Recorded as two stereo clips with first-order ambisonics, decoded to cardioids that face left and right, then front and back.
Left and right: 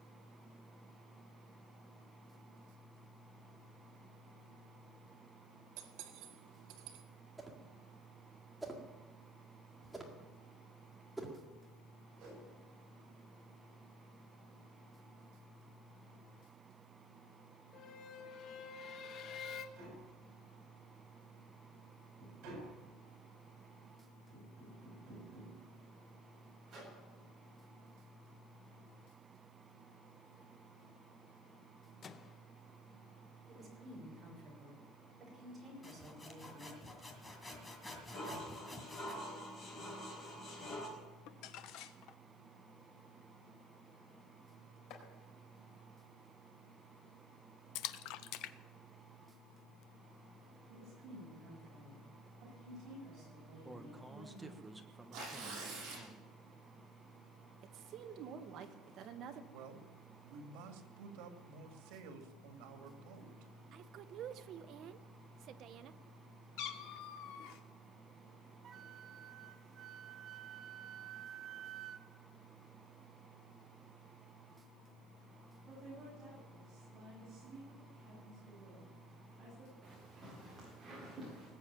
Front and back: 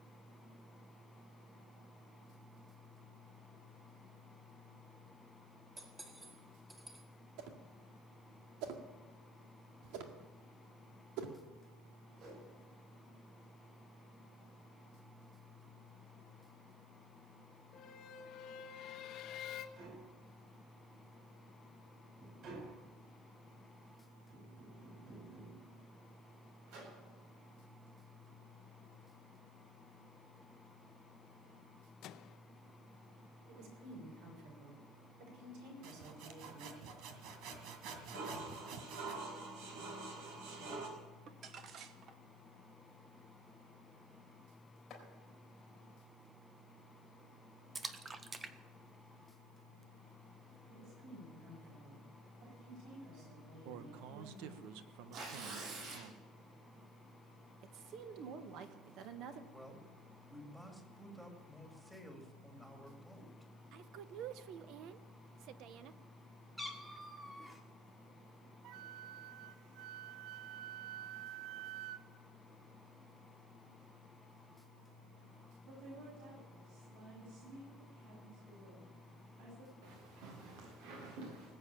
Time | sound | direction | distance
5.8 | cutlery clinking | 100° right | 1.9 m
7.4 | a whoosh | 170° right | 1.9 m
12.2 | a whoosh | 135° right | 9 m
17.7 | a squeak | 45° left | 1.2 m
19.8 | tapping | 130° right | 8 m
26.7 | a microwave | 155° right | 8 m
32.0 | a microwave | 30° left | 0.6 m
33.5 | a woman speaking | 165° right | 6 m
35.8 | sawing | 170° left | 2.5 m
38.1 | dishes clattering | 160° left | 5 m
41.3 | crumpling | 125° left | 1.0 m
44.9 | chopping | 55° left | 4 m
47.8 | a splash | 105° left | 0.7 m
50.7 | a woman speaking | 145° right | 8.5 m
53.6 | a man speaking | 170° right | 1.2 m
55.1 | tearing paper | 135° right | 9.5 m
57.6 | a woman speaking | 140° right | 1.7 m
59.5 | a man speaking | 95° right | 2.5 m
63.7 | a woman speaking | 140° right | 0.8 m
66.6 | a cat meowing | 90° left | 1.5 m
68.6 | a flute | 145° right | 0.6 m
75.6 | a woman speaking | 165° right | 10 m
79.8 | footsteps | 170° right | 6 m